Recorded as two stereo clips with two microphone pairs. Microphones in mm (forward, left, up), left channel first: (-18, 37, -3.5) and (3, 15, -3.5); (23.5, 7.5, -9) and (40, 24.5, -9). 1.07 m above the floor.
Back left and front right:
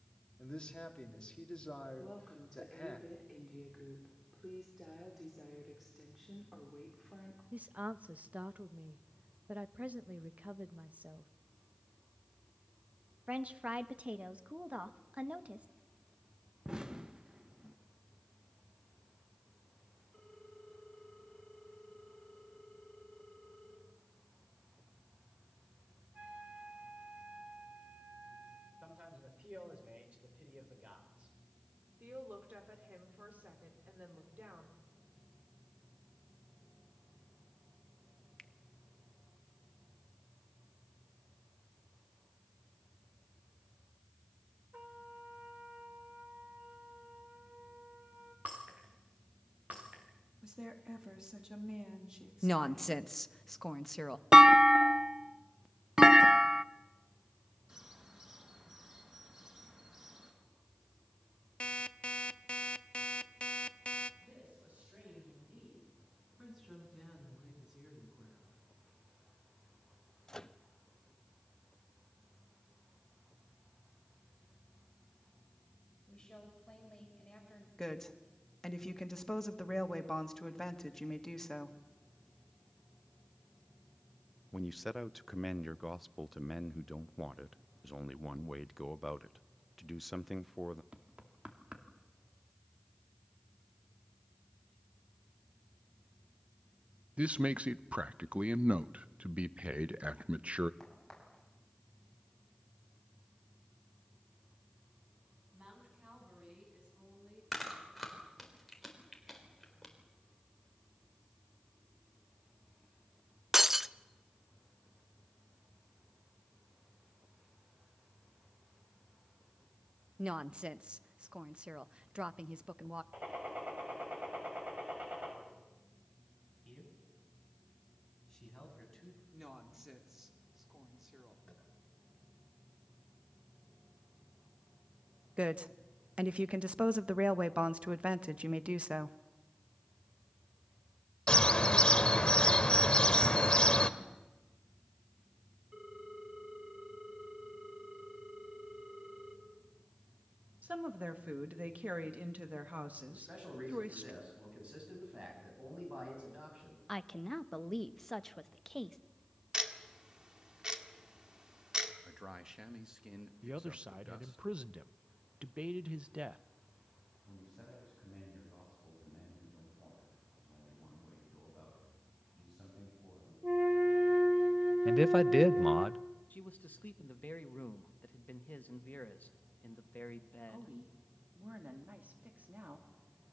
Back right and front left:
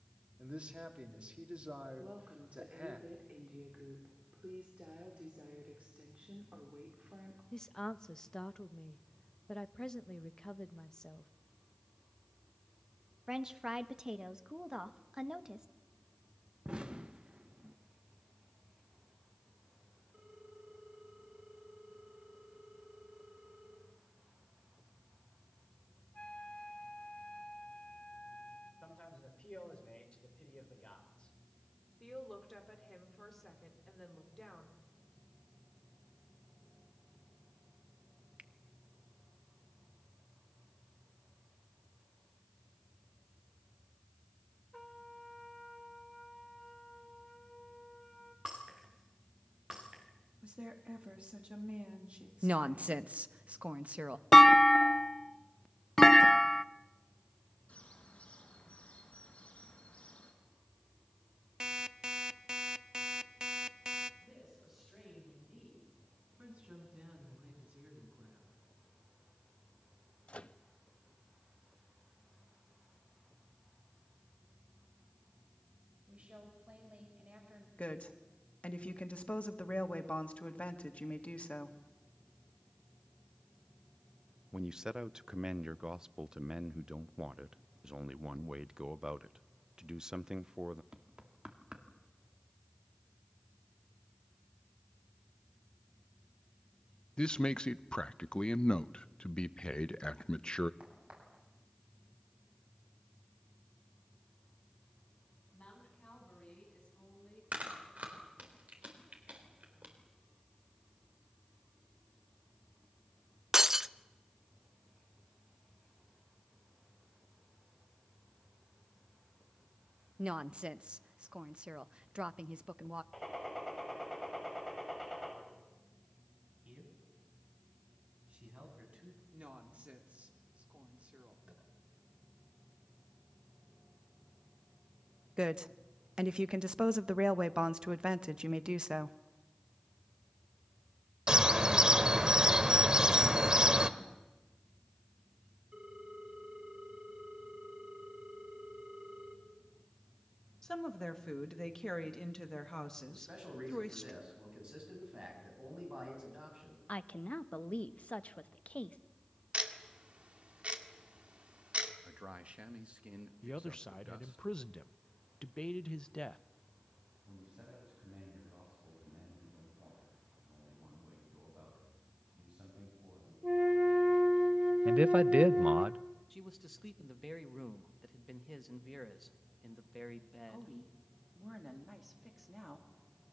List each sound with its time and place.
0.4 s a man speaking: 70° left, 3 m
2.0 s a woman speaking: 35° left, 3.5 m
7.5 s a woman speaking: 70° right, 0.9 m
13.3 s a woman speaking: 15° right, 1.2 m
16.6 s an explosion: 10° left, 0.8 m
20.1 s a ringtone: 70° left, 5.5 m
26.1 s a flute: 95° right, 3.5 m
28.8 s a man speaking: 95° right, 5 m
32.0 s a woman speaking: 55° right, 4 m
38.4 s a finger snap: 60° left, 0.8 m
44.7 s a trumpet: 55° right, 2.5 m
48.5 s breaking glass: 20° right, 5.5 m
50.4 s a woman speaking: 15° left, 2.5 m
52.4 s a woman speaking: 50° left, 0.9 m
54.3 s a clunk: 95° right, 0.5 m
57.7 s a bird: 110° right, 5.5 m
61.6 s an alarm clock: 95° left, 0.7 m
64.2 s a woman speaking: 30° right, 8 m
66.4 s a woman speaking: 25° left, 9 m
70.3 s a microwave: 160° right, 0.6 m
76.1 s a woman speaking: 65° left, 6.5 m
77.8 s a woman speaking: 155° right, 1.8 m
84.5 s a man speaking: 40° left, 0.5 m
90.9 s knocking: 5° right, 2 m
97.2 s a man speaking: 85° right, 0.6 m
100.8 s a crack: 50° left, 6.5 m
105.5 s a woman speaking: 95° right, 10 m
107.5 s chewing: 40° left, 4 m
113.5 s breaking glass: 15° left, 0.5 m
120.2 s a woman speaking: 5° left, 0.6 m
123.1 s a gunshot: 45° right, 6.5 m
126.7 s a man speaking: 55° left, 8 m
129.3 s a woman speaking: 30° left, 3 m
131.5 s tapping: 65° left, 6.5 m
135.4 s a woman speaking: 5° right, 0.8 m
141.3 s a bird: 90° left, 1.1 m
145.7 s a ringtone: 5° left, 4 m
150.6 s a woman speaking: 70° right, 1.7 m
153.1 s a man speaking: 5° right, 9 m
156.9 s a woman speaking: 155° right, 0.8 m
159.5 s ticking: 15° left, 1.9 m
162.0 s a man speaking: 20° left, 1.4 m
163.4 s a man speaking: 85° right, 0.6 m
167.3 s a man speaking: 25° left, 8.5 m
173.4 s a flute: 10° right, 2 m
174.8 s a man speaking: 40° left, 0.5 m
176.3 s a man speaking: 135° left, 1.3 m
180.5 s a woman speaking: 40° right, 2.5 m